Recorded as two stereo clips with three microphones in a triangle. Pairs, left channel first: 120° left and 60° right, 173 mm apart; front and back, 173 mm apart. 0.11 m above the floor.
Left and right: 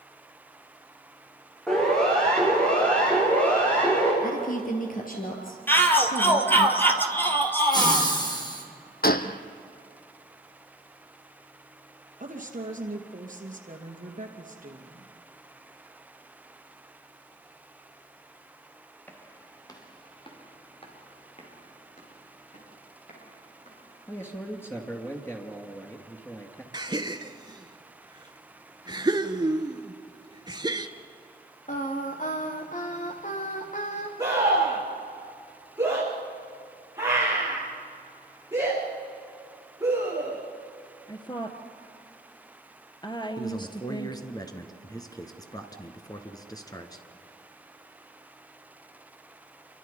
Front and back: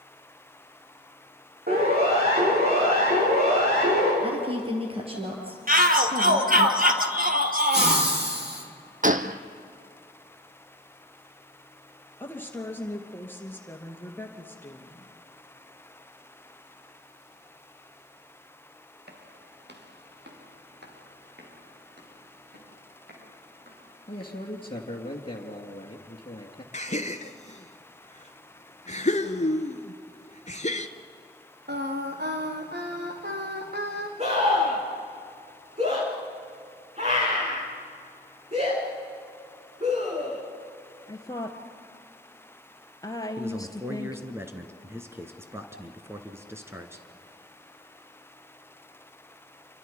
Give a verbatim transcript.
Add a few thinly cut shallots. Ow! Ow! Ow! Ow! Ow! Other stars in their courses governed Rebecca's doing. I guess ordered supper went down all right until I kept Oh, oh, oh, oh, oh. I thought I He was only four years in the regiment, and his case was brought to me before he was discharged.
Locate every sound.
1.7 s a siren: 155° right, 8 m; by 4.1 s 160° right, 9 m
4.2 s a woman speaking: 130° left, 3 m
5.7 s a shout: 165° right, 2.5 m
7.6 s laughter: 175° right, 5.5 m
9.0 s a gunshot: 145° left, 1.0 m
12.2 s a woman speaking: 75° right, 2.5 m
19.1 s footsteps: 160° right, 2.5 m; by 24.9 s 165° left, 9.5 m
24.1 s a man speaking: 50° left, 2 m
26.7 s a gasp: 5° right, 1.2 m
31.7 s singing: 160° left, 3 m
34.2 s a scream: 130° right, 9 m
41.1 s a woman speaking: 65° left, 1.7 m
43.4 s a man speaking: 130° left, 1.5 m